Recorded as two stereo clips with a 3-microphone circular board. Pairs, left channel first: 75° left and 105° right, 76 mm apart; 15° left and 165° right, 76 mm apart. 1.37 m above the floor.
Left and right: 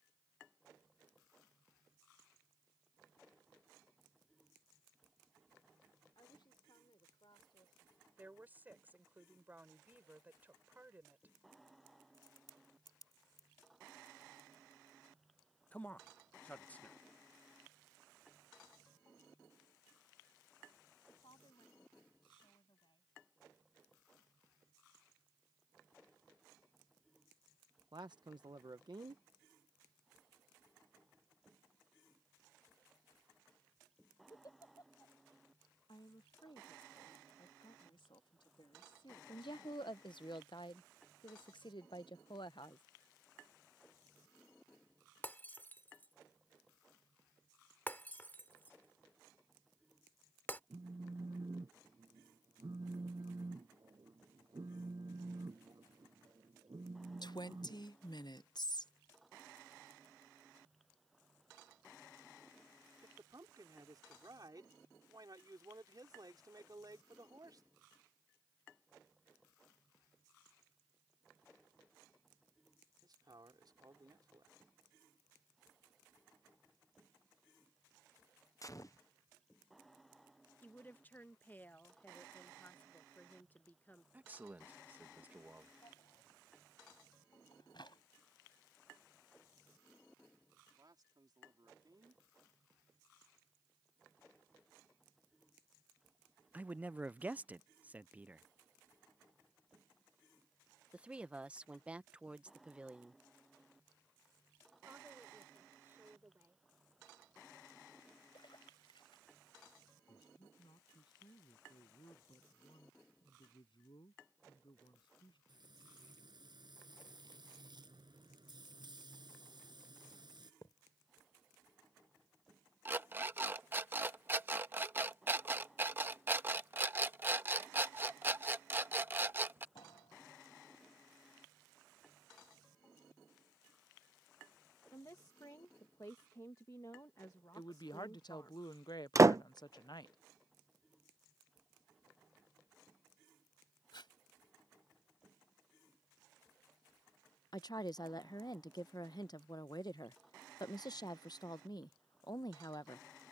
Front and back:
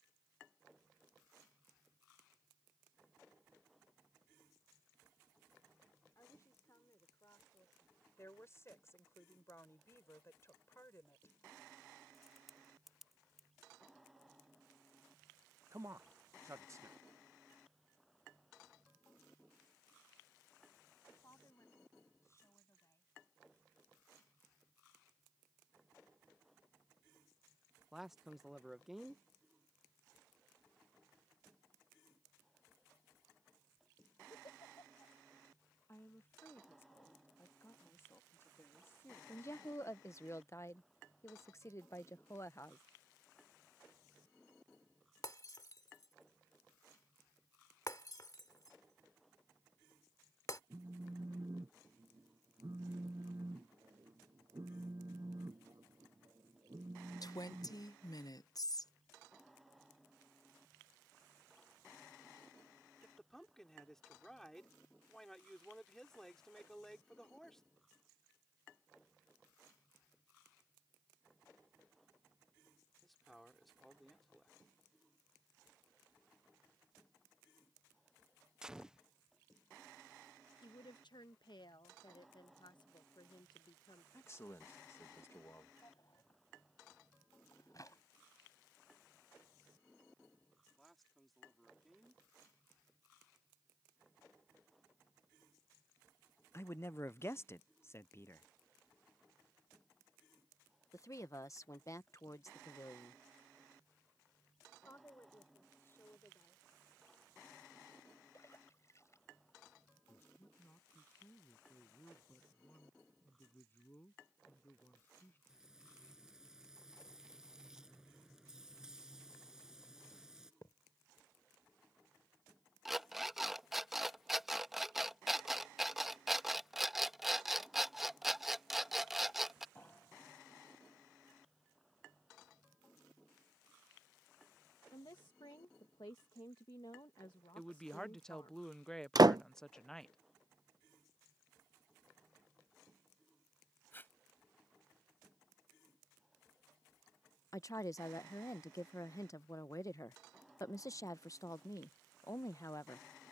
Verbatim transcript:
I wish you'd tell me the class was. There were six, including Brownie Beaver, that took part in it. Come on, cut it still. Father went to show her the way. Last comes the lever of gain. I am afraid that God will result into very soon. When Jehu of Israel died, he was succeeded by Jehoahaz. Twenty minutes. If the Pumpkinhead is to ride, why not use one of his legs to make a leg for the horse? This power is called the intellect. He would have turned pale had it been possible for him to become... Excellent, said Mister Wall. Last comes the lever of gain. I would never have guessed it, said Peter. The three of us went back towards the pavilion. Father went with me, so the way. It should not be seen if there were but one individual under one species. In this spring, the place came to be known as Rock It would be hard to tell blue and gray apart on such a night. I tried as I let her in to give her a hint of what awaited her, but Missus Shad forestalled me. Only, however,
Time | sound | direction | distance
6.2 | a woman speaking | 60° left | ?
8.2 | a woman speaking | 35° right | ?
12.1 | a crack | 110° left | ?
15.7 | a man speaking | 145° left | ?
21.1 | a woman speaking | 65° left | ?
27.9 | a man speaking | 80° right | ?
34.3 | a giggle | 35° left | ?
35.9 | a woman speaking | 70° left | ?
39.3 | a woman speaking | 70° left | ?
45.2 | breaking glass | 15° left | ?
50.7 | a phone buzzing | 135° right | ?
57.2 | a woman speaking | 50° left | ?
63.0 | a man speaking | 70° right | ?
73.0 | a man speaking | 75° right | ?
78.6 | a gunshot | 115° left | ?
80.6 | a woman speaking | 10° left | ?
84.1 | a man speaking | 35° right | ?
85.8 | a drawer | 55° left | ?
90.8 | a man speaking | 75° right | ?
96.5 | a man speaking | 35° right | ?
100.9 | a woman speaking | 30° right | ?
104.7 | a woman speaking | 40° right | ?
108.3 | a splash | 65° left | ?
110.1 | a man speaking | 80° left | ?
115.5 | frying | 85° right | ?
120.6 | a thud | 45° left | ?
122.8 | an alarm clock | 80° right | ?
129.8 | a piano | 80° left | ?
134.9 | a woman speaking | 30° left | ?
137.6 | a woman speaking | 100° left | ?
139.2 | a door slam | 145° right | ?
143.9 | tape being pulled | 75° left | ?
147.5 | a woman speaking | 55° left | ?